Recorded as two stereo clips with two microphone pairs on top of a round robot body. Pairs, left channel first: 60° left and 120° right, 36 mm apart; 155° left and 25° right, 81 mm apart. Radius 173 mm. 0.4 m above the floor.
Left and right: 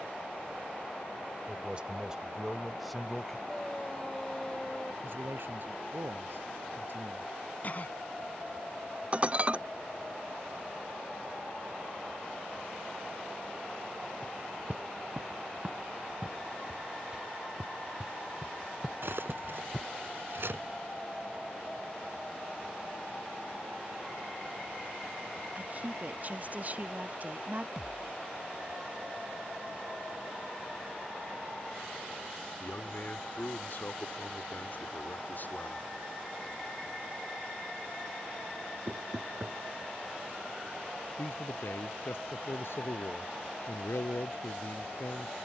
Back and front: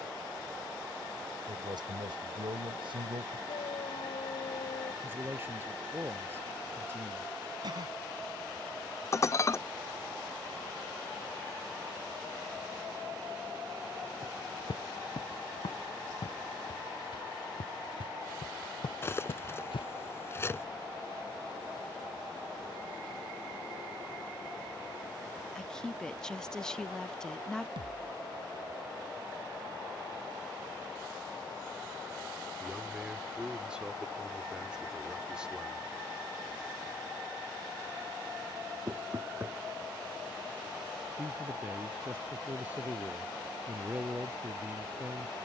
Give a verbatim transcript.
It was the most brilliant single. Congratulations, boy. Continue. Keep it just as she left it, not... The young man threw himself upon the bench with a reckless laugh. These were the days just before the Civil War, when railroads were being formed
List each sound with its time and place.
1.5 s a man speaking: 60° right; by 3.4 s 20° right
3.5 s a shout: 130° left
5.0 s a man speaking: 90° right
7.6 s a cough: 15° left
9.1 s dishes clattering: 175° right
14.2 s footsteps: 175° right; by 19.9 s 165° left
19.0 s cutlery clinking: 145° right
25.6 s a woman speaking: 135° right
27.8 s a thud: 40° right
32.6 s a man speaking: 55° left
38.9 s knocking: 90° right
41.2 s a man speaking: 45° left